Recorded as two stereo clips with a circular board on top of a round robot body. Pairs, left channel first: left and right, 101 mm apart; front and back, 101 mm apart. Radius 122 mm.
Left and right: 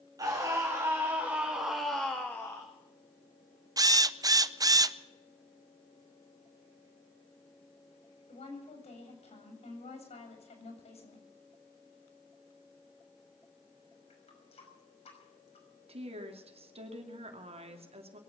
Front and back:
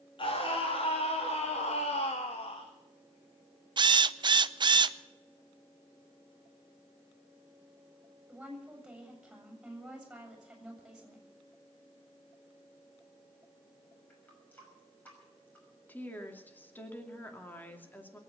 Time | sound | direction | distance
0.2 | a scream | 35° right | 3.5 m
3.8 | a drill | 140° right | 0.7 m
8.3 | a woman speaking | 95° left | 7.5 m
14.1 | a running tap | 75° left | 5.5 m
15.9 | a woman speaking | 75° right | 2.5 m